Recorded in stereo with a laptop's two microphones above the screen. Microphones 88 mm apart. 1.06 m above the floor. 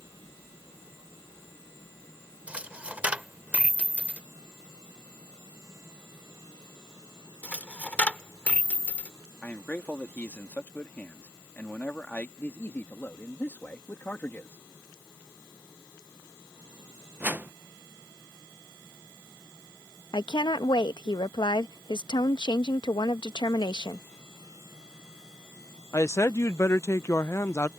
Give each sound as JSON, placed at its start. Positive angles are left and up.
{"t": 2.5, "sound": "a dropped coin", "side_deg": -15}
{"t": 7.4, "sound": "a dropped coin", "side_deg": 20}
{"t": 9.4, "sound": "a man speaking", "side_deg": 20}
{"t": 12.4, "sound": "a man speaking", "side_deg": 25}
{"t": 17.2, "sound": "a whoosh", "side_deg": -20}
{"t": 20.1, "sound": "a woman speaking", "side_deg": 60}
{"t": 25.9, "sound": "a woman speaking", "side_deg": 30}